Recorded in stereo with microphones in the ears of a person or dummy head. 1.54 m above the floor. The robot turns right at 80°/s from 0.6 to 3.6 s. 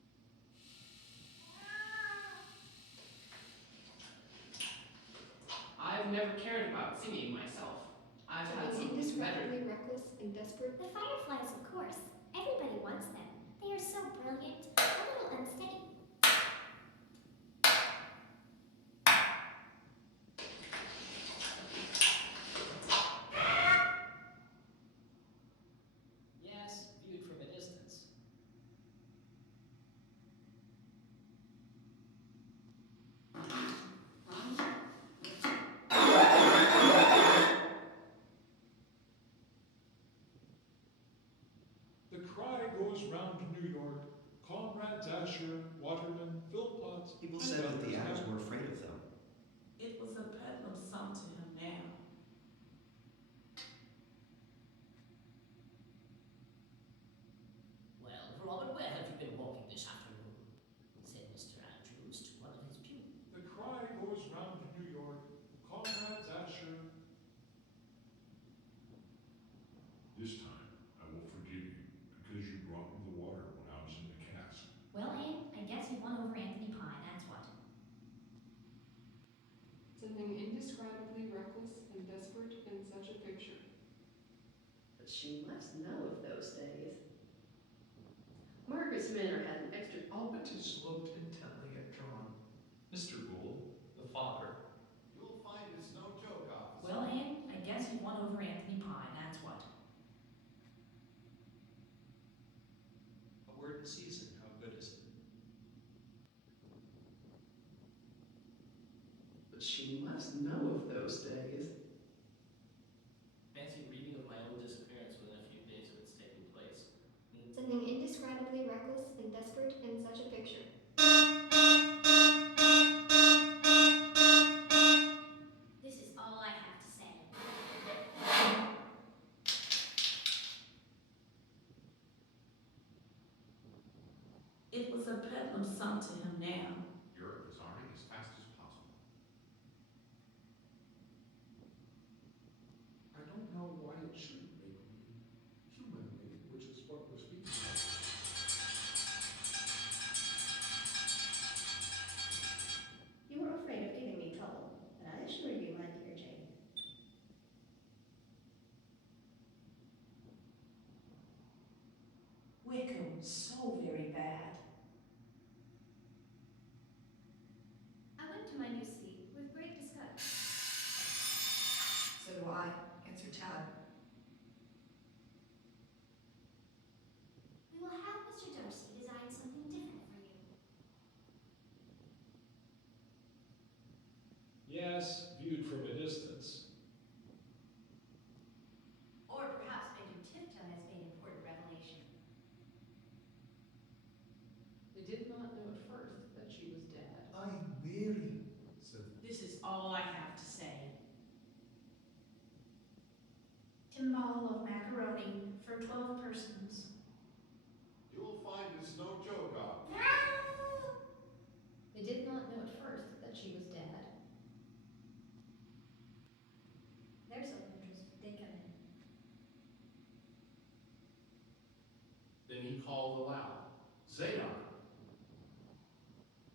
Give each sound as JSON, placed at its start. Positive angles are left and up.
{"t": 1.4, "sound": "a cat meowing", "azimuth_deg": -25, "distance_m": 1.5}
{"t": 3.0, "sound": "chewing", "side_deg": 50, "distance_m": 1.2}
{"t": 5.8, "sound": "a woman speaking", "side_deg": -30, "distance_m": 0.8}
{"t": 8.4, "sound": "a woman speaking", "side_deg": 40, "distance_m": 0.7}
{"t": 10.8, "sound": "a woman speaking", "side_deg": 80, "distance_m": 0.6}
{"t": 14.8, "sound": "a clap", "side_deg": 85, "distance_m": 0.5}
{"t": 20.4, "sound": "chewing", "side_deg": 70, "distance_m": 0.9}
{"t": 23.3, "sound": "a bird", "side_deg": 75, "distance_m": 1.5}
{"t": 26.4, "sound": "a man speaking", "side_deg": 75, "distance_m": 0.5}
{"t": 33.3, "sound": "chopping", "side_deg": 70, "distance_m": 0.7}
{"t": 35.9, "sound": "an alarm", "side_deg": 5, "distance_m": 1.6}
{"t": 42.1, "sound": "a man speaking", "side_deg": 35, "distance_m": 0.5}
{"t": 47.2, "sound": "a man speaking", "side_deg": -65, "distance_m": 0.6}
{"t": 49.8, "sound": "a woman speaking", "side_deg": 80, "distance_m": 1.1}
{"t": 53.6, "sound": "a snare drum", "side_deg": 15, "distance_m": 1.0}
{"t": 58.0, "sound": "a man speaking", "side_deg": -85, "distance_m": 0.8}
{"t": 63.3, "sound": "a man speaking", "side_deg": 45, "distance_m": 1.0}
{"t": 65.8, "sound": "cutlery clinking", "side_deg": 60, "distance_m": 1.5}
{"t": 70.1, "sound": "a man speaking", "side_deg": 35, "distance_m": 1.1}
{"t": 74.9, "sound": "a woman speaking", "side_deg": -60, "distance_m": 0.8}
{"t": 80.0, "sound": "a woman speaking", "side_deg": 50, "distance_m": 1.0}
{"t": 85.0, "sound": "a woman speaking", "side_deg": -20, "distance_m": 0.8}
{"t": 90.1, "sound": "a woman speaking", "side_deg": 75, "distance_m": 1.8}
{"t": 92.9, "sound": "a man speaking", "side_deg": 30, "distance_m": 0.9}
{"t": 95.1, "sound": "a man speaking", "side_deg": 30, "distance_m": 1.4}
{"t": 96.8, "sound": "a woman speaking", "side_deg": 80, "distance_m": 0.9}
{"t": 103.5, "sound": "a man speaking", "side_deg": 25, "distance_m": 0.9}
{"t": 109.5, "sound": "a woman speaking", "side_deg": 65, "distance_m": 1.0}
{"t": 113.5, "sound": "a man speaking", "side_deg": 75, "distance_m": 2.0}
{"t": 117.5, "sound": "a woman speaking", "side_deg": -65, "distance_m": 0.5}
{"t": 121.0, "sound": "an alarm", "side_deg": -85, "distance_m": 0.6}
{"t": 125.8, "sound": "a woman speaking", "side_deg": 50, "distance_m": 1.1}
{"t": 127.3, "sound": "sawing", "side_deg": -5, "distance_m": 1.4}
{"t": 129.4, "sound": "a pop", "side_deg": 30, "distance_m": 1.0}
{"t": 134.7, "sound": "a woman speaking", "side_deg": 75, "distance_m": 1.2}
{"t": 137.1, "sound": "a man speaking", "side_deg": 50, "distance_m": 0.6}
{"t": 143.1, "sound": "a man speaking", "side_deg": 40, "distance_m": 1.2}
{"t": 147.4, "sound": "a bird", "side_deg": 50, "distance_m": 1.0}
{"t": 153.3, "sound": "a woman speaking", "side_deg": 30, "distance_m": 0.6}
{"t": 156.8, "sound": "a chime", "side_deg": -40, "distance_m": 0.6}
{"t": 162.6, "sound": "a woman speaking", "side_deg": 65, "distance_m": 0.9}
{"t": 168.2, "sound": "a woman speaking", "side_deg": 65, "distance_m": 0.8}
{"t": 170.2, "sound": "an alarm clock", "side_deg": 20, "distance_m": 1.0}
{"t": 172.2, "sound": "a woman speaking", "side_deg": 20, "distance_m": 1.6}
{"t": 177.7, "sound": "a woman speaking", "side_deg": 65, "distance_m": 1.7}
{"t": 184.7, "sound": "a man speaking", "side_deg": 25, "distance_m": 0.5}
{"t": 189.3, "sound": "a woman speaking", "side_deg": 75, "distance_m": 1.9}
{"t": 194.9, "sound": "a woman speaking", "side_deg": 5, "distance_m": 1.0}
{"t": 197.3, "sound": "a man speaking", "side_deg": 45, "distance_m": 1.2}
{"t": 199.2, "sound": "a woman speaking", "side_deg": 0, "distance_m": 1.2}
{"t": 203.9, "sound": "a woman speaking", "side_deg": 75, "distance_m": 1.9}
{"t": 208.1, "sound": "a man speaking", "side_deg": 50, "distance_m": 1.0}
{"t": 209.8, "sound": "a cat meowing", "side_deg": 55, "distance_m": 2.0}
{"t": 211.9, "sound": "a woman speaking", "side_deg": 30, "distance_m": 0.9}
{"t": 217.3, "sound": "a woman speaking", "side_deg": 10, "distance_m": 0.9}
{"t": 222.5, "sound": "a man speaking", "side_deg": 85, "distance_m": 1.5}